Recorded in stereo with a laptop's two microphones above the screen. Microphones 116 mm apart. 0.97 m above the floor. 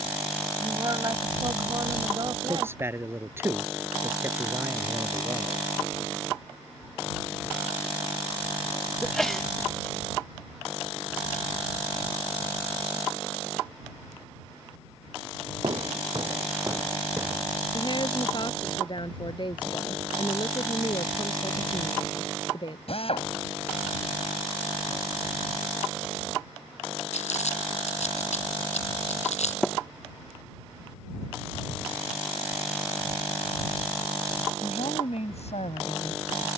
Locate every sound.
0.6 s a woman speaking: 30° right (ahead or behind); by 2.8 s 40° right (ahead or behind)
2.4 s a man speaking: 20° right (ahead or behind)
9.0 s a sneeze: 5° left (ahead or behind)
15.6 s footsteps: 45° right (ahead or behind); by 17.5 s 10° right (ahead or behind)
17.7 s a woman speaking: 45° left (ahead or behind)
22.9 s a drill: 55° left (ahead or behind)
27.1 s crumpling: 75° left (ahead or behind)
29.6 s tapping: 10° left (ahead or behind)
34.6 s a woman speaking: 70° left (ahead or behind)